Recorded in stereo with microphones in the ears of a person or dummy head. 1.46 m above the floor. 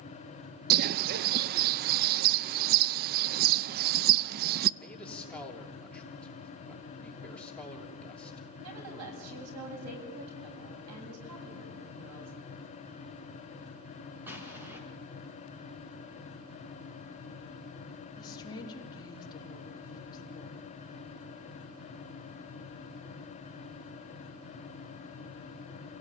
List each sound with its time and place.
0.7 s a bird: 50° right (ahead or behind), 0.5 m
4.8 s a man speaking: 5° left (ahead or behind), 3.5 m
8.6 s a woman speaking: 85° right, 7.5 m
14.3 s an explosion: 10° right (ahead or behind), 5 m
18.2 s a woman speaking: 20° left (ahead or behind), 3.5 m